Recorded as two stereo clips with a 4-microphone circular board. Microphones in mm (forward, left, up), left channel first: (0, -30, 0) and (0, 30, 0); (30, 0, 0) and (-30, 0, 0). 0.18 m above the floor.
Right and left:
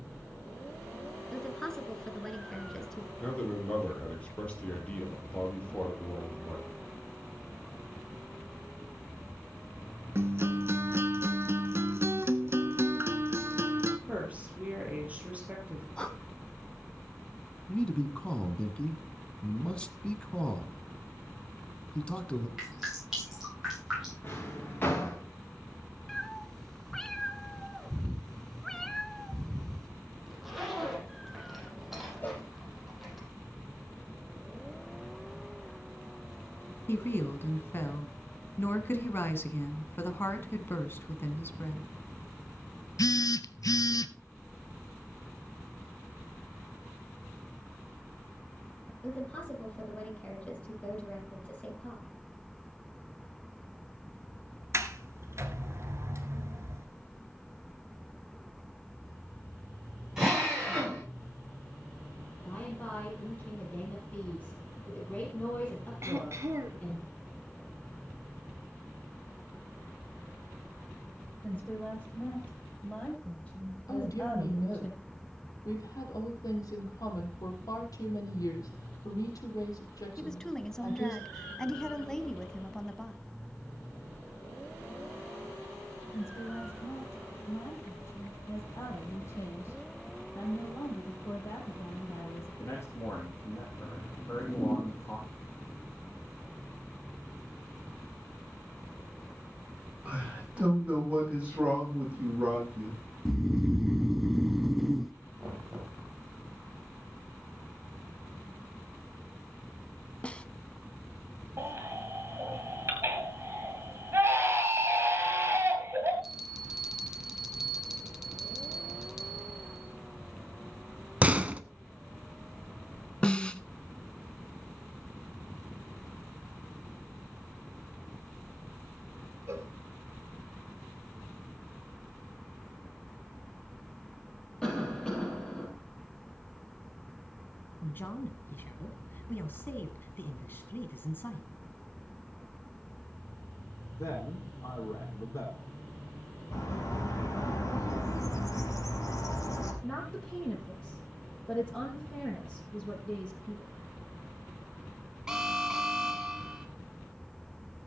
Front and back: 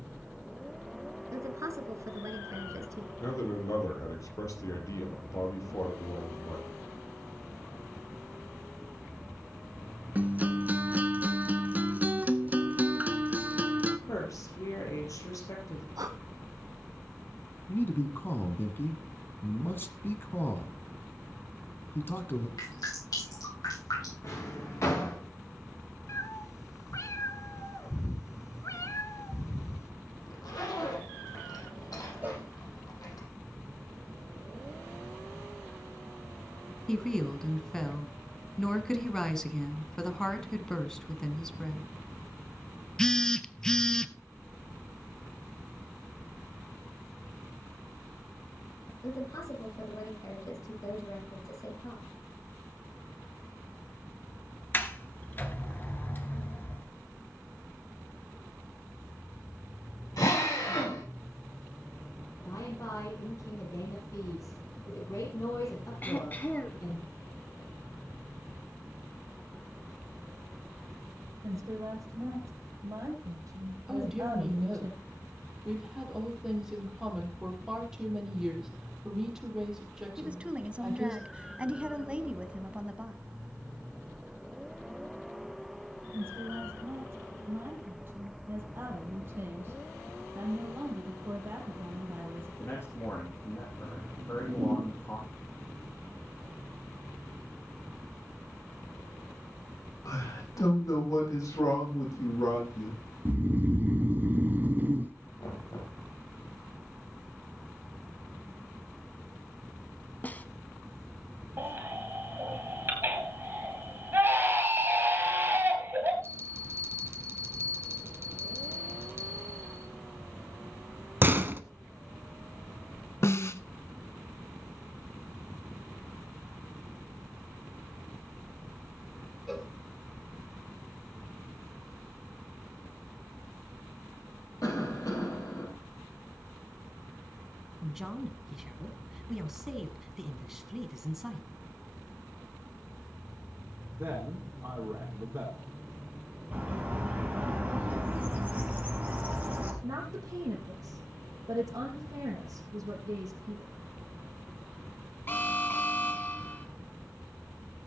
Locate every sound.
1.3 s a woman speaking: 170° right, 2 m
3.2 s a man speaking: 25° right, 5 m
10.2 s a guitar: 125° left, 0.8 m
14.1 s a woman speaking: 25° left, 3.5 m
16.0 s breathing: 165° right, 1.5 m
17.7 s a man speaking: 25° right, 1.8 m
22.6 s dripping: 10° left, 9.5 m
24.2 s a drawer: 35° right, 5.5 m
26.1 s a cat meowing: 10° right, 0.9 m
30.3 s a zipper: 5° left, 5.5 m
32.2 s a cowbell: 135° right, 0.7 m
36.9 s a woman speaking: 75° right, 1.6 m
43.0 s a phone buzzing: 80° right, 0.7 m
49.0 s a woman speaking: 20° right, 7 m
54.7 s a sliding door: 55° left, 1.4 m
60.2 s a drill: 10° left, 9.5 m
62.5 s a woman speaking: 30° right, 6 m
66.0 s throat clearing: 55° left, 2 m
71.4 s a woman speaking: 160° right, 5.5 m
73.9 s a woman speaking: 100° right, 5 m
80.2 s a woman speaking: 155° right, 1.1 m
86.1 s a woman speaking: 125° right, 5.5 m
92.6 s a man speaking: 40° right, 5.5 m
94.2 s a whoosh: 160° right, 2.5 m
100.0 s a man speaking: 20° left, 9.5 m
103.2 s snoring: 170° left, 0.5 m
105.4 s knocking: 10° left, 4.5 m
110.2 s a snare drum: 35° right, 0.7 m
111.6 s a baby crying: 130° left, 3 m
116.2 s a bell: 170° left, 2.0 m
121.2 s a door slam: 145° left, 0.9 m
123.2 s a snare drum: 20° right, 0.6 m
129.5 s a cowbell: 90° left, 0.9 m
134.6 s a cough: 15° right, 5 m
137.8 s a man speaking: 100° right, 1.5 m
143.9 s a man speaking: 125° right, 6.5 m
146.5 s a bird: 115° right, 3.5 m
149.8 s a woman speaking: 165° right, 5 m
155.3 s an alarm: 20° left, 1.8 m